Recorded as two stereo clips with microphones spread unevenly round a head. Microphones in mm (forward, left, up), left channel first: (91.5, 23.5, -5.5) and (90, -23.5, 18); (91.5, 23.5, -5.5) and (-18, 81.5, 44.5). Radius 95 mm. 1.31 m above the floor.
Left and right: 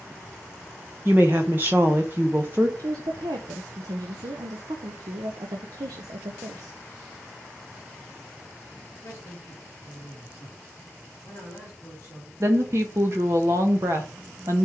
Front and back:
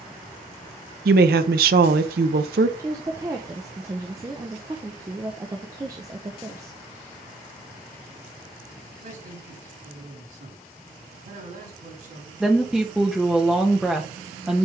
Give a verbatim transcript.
You may have Miss Shaw if you will first. She was prepared for this contingency, and the second key was as efficacious as the first. Then the people drew a long breath,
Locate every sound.
1.1 s a woman speaking: 175° right, 0.6 m
2.8 s a woman speaking: 125° right, 0.6 m
9.0 s a man speaking: 145° left, 4.5 m
12.4 s a woman speaking: 125° right, 0.9 m